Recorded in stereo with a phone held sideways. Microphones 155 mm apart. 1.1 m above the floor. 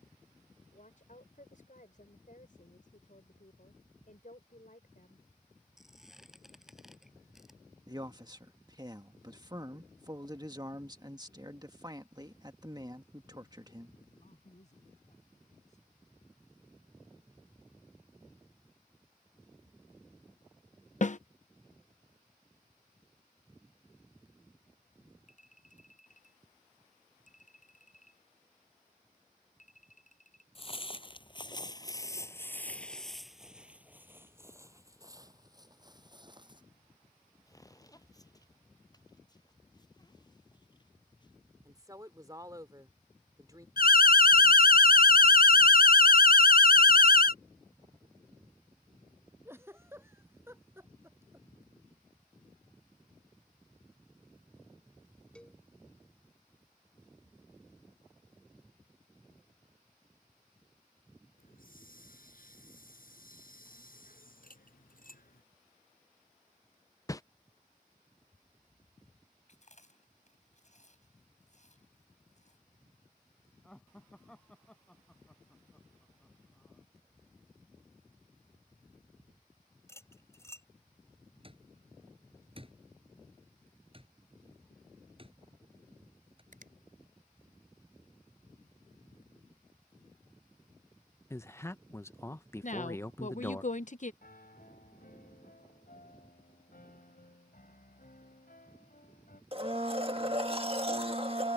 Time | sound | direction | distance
0.7 | a woman speaking | 60° left (ahead or behind) | ?
5.8 | a squeak | centre (ahead or behind) | ?
7.9 | a man speaking | 25° right (ahead or behind) | ?
14.2 | a man speaking | 50° left (ahead or behind) | ?
21.0 | a snare drum | 55° left (ahead or behind) | ?
25.3 | a clink | 55° left (ahead or behind) | ?
30.6 | footsteps | 40° left (ahead or behind) | ?
37.5 | footsteps | 25° left (ahead or behind) | ?
41.6 | a woman speaking | 25° right (ahead or behind) | ?
43.8 | an alarm | 75° left (ahead or behind) | ?
49.5 | a giggle | 15° right (ahead or behind) | ?
55.4 | a cowbell | 5° left (ahead or behind) | ?
61.4 | a hiss | 65° left (ahead or behind) | ?
64.4 | cutlery clinking | 70° left (ahead or behind) | ?
67.1 | a whoosh | 20° left (ahead or behind) | ?
69.5 | chewing | 50° left (ahead or behind) | ?
73.6 | laughter | 5° left (ahead or behind) | ?
79.9 | cutlery clinking | 15° left (ahead or behind) | ?
81.4 | an alarm clock | 40° right (ahead or behind) | ?
86.5 | a finger snap | 65° right (ahead or behind) | ?
91.3 | a man speaking | 15° left (ahead or behind) | ?
92.6 | a woman speaking | 55° left (ahead or behind) | ?
94.2 | a piano | 70° left (ahead or behind) | ?
99.5 | a blender | 40° right (ahead or behind) | ?